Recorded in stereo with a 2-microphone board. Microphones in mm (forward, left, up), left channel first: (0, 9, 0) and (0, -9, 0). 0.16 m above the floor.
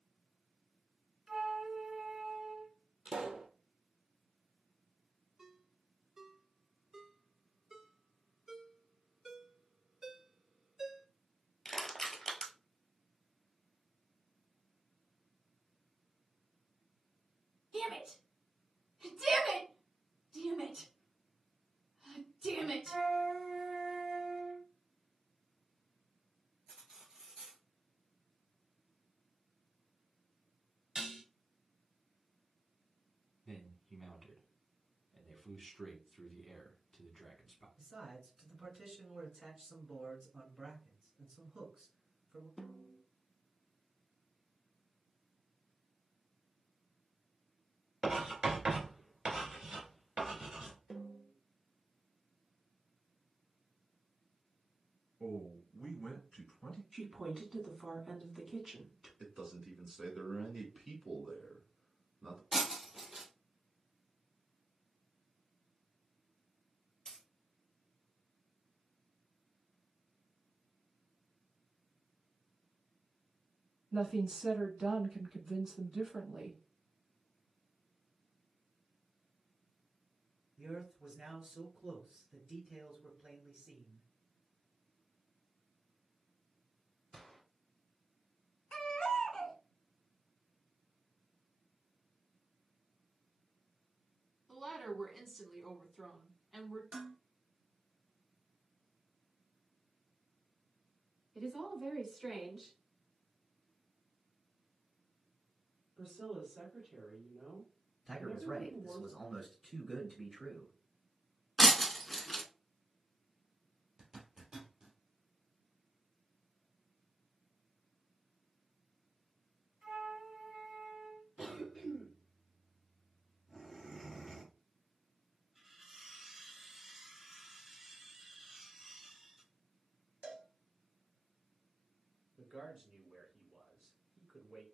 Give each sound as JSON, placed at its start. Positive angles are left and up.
{"t": 1.3, "sound": "a flute", "side_deg": -30, "distance_m": 0.6}
{"t": 3.0, "sound": "a pop", "side_deg": -75, "distance_m": 0.9}
{"t": 5.4, "sound": "a ringtone", "side_deg": -30, "distance_m": 0.7}
{"t": 11.7, "sound": "crushing", "side_deg": 15, "distance_m": 0.9}
{"t": 17.7, "sound": "a shout", "side_deg": -30, "distance_m": 1.9}
{"t": 22.9, "sound": "a flute", "side_deg": -5, "distance_m": 1.5}
{"t": 26.7, "sound": "cutlery clinking", "side_deg": -35, "distance_m": 1.7}
{"t": 30.9, "sound": "dishes clattering", "side_deg": -25, "distance_m": 1.3}
{"t": 33.5, "sound": "a man speaking", "side_deg": 5, "distance_m": 1.0}
{"t": 37.8, "sound": "a man speaking", "side_deg": -40, "distance_m": 1.8}
{"t": 42.6, "sound": "a snare drum", "side_deg": 20, "distance_m": 0.5}
{"t": 48.0, "sound": "writing", "side_deg": -45, "distance_m": 2.0}
{"t": 50.9, "sound": "a snare drum", "side_deg": -5, "distance_m": 1.1}
{"t": 55.2, "sound": "a man speaking", "side_deg": 35, "distance_m": 2.0}
{"t": 56.9, "sound": "a woman speaking", "side_deg": -10, "distance_m": 1.3}
{"t": 59.2, "sound": "a man speaking", "side_deg": -35, "distance_m": 1.5}
{"t": 62.5, "sound": "breaking glass", "side_deg": -30, "distance_m": 1.7}
{"t": 67.0, "sound": "a dropped coin", "side_deg": 50, "distance_m": 1.3}
{"t": 73.9, "sound": "a woman speaking", "side_deg": -30, "distance_m": 1.3}
{"t": 80.6, "sound": "a man speaking", "side_deg": -45, "distance_m": 2.5}
{"t": 87.1, "sound": "a gunshot", "side_deg": 30, "distance_m": 0.9}
{"t": 88.7, "sound": "a baby crying", "side_deg": 40, "distance_m": 0.8}
{"t": 94.5, "sound": "a woman speaking", "side_deg": 0, "distance_m": 1.0}
{"t": 96.9, "sound": "dishes clattering", "side_deg": -40, "distance_m": 1.7}
{"t": 101.3, "sound": "a woman speaking", "side_deg": -15, "distance_m": 1.8}
{"t": 106.0, "sound": "a woman speaking", "side_deg": -25, "distance_m": 2.5}
{"t": 108.1, "sound": "a man speaking", "side_deg": 15, "distance_m": 1.8}
{"t": 111.6, "sound": "breaking glass", "side_deg": 10, "distance_m": 0.6}
{"t": 114.0, "sound": "a zipper", "side_deg": -45, "distance_m": 1.9}
{"t": 119.8, "sound": "a flute", "side_deg": -20, "distance_m": 2.5}
{"t": 121.4, "sound": "a cough", "side_deg": -25, "distance_m": 2.0}
{"t": 125.5, "sound": "cutlery clinking", "side_deg": -20, "distance_m": 2.5}
{"t": 130.2, "sound": "a cowbell", "side_deg": -65, "distance_m": 1.1}
{"t": 132.4, "sound": "a man speaking", "side_deg": -40, "distance_m": 1.4}